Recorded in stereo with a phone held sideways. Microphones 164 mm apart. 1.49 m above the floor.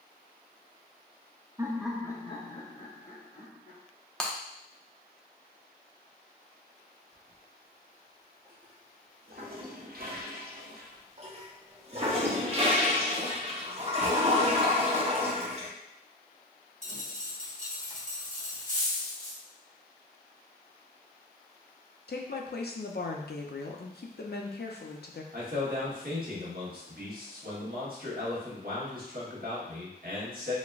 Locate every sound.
1.6 s laughter: 20° right (ahead or behind), 0.6 m; by 3.8 s 70° left (ahead or behind), 1.6 m
4.2 s breaking glass: 5° left (ahead or behind), 0.5 m
7.1 s a toilet flushing: 65° right (ahead or behind), 0.6 m
10.0 s a toilet flushing: 40° right (ahead or behind), 0.7 m
16.8 s a dropped coin: 50° left (ahead or behind), 1.2 m
22.1 s a woman speaking: 75° left (ahead or behind), 0.5 m
25.3 s a man speaking: 65° right (ahead or behind), 1.2 m